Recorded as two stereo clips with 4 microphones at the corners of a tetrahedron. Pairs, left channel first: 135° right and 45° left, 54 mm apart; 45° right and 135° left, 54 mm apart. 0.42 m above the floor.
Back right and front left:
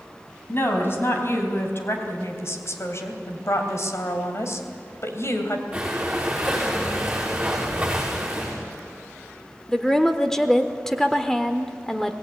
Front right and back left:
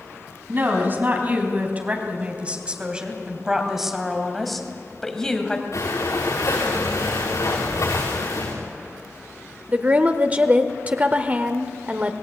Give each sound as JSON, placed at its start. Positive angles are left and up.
{"t": 0.5, "sound": "a woman speaking", "azimuth_deg": 180, "distance_m": 4.0}
{"t": 5.7, "sound": "breathing", "azimuth_deg": -35, "distance_m": 7.0}
{"t": 9.7, "sound": "a woman speaking", "azimuth_deg": 150, "distance_m": 1.0}